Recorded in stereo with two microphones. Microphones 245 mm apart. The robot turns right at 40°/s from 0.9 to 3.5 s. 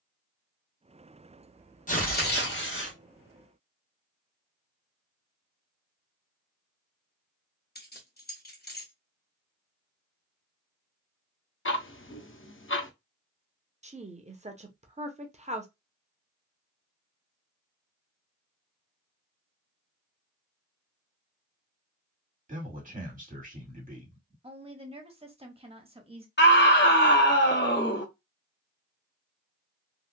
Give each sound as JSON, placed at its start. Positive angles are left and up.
{"t": 1.9, "sound": "tearing paper", "azimuth_deg": 45, "distance_m": 1.2}
{"t": 7.8, "sound": "keys jangling", "side_deg": 40, "distance_m": 0.9}
{"t": 11.7, "sound": "ticking", "side_deg": 55, "distance_m": 0.5}
{"t": 13.8, "sound": "a woman speaking", "side_deg": -30, "distance_m": 0.7}
{"t": 22.5, "sound": "a man speaking", "side_deg": -35, "distance_m": 1.8}
{"t": 24.4, "sound": "a woman speaking", "side_deg": -25, "distance_m": 0.8}
{"t": 26.4, "sound": "a scream", "side_deg": 45, "distance_m": 0.9}